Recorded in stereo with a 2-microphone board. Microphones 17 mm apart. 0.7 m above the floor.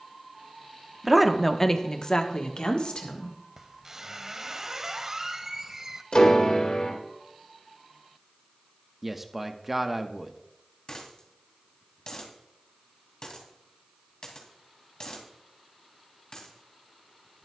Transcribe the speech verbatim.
But I don't know anything exactly against him. Yes, by God I would.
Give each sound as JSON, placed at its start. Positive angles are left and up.
{"t": 1.0, "sound": "a woman speaking", "side_deg": -10, "distance_m": 1.1}
{"t": 3.6, "sound": "a squeak", "side_deg": -25, "distance_m": 0.7}
{"t": 6.1, "sound": "a piano", "side_deg": 60, "distance_m": 2.0}
{"t": 9.0, "sound": "a man speaking", "side_deg": -15, "distance_m": 1.0}
{"t": 10.9, "sound": "a dropped coin", "side_deg": 45, "distance_m": 2.5}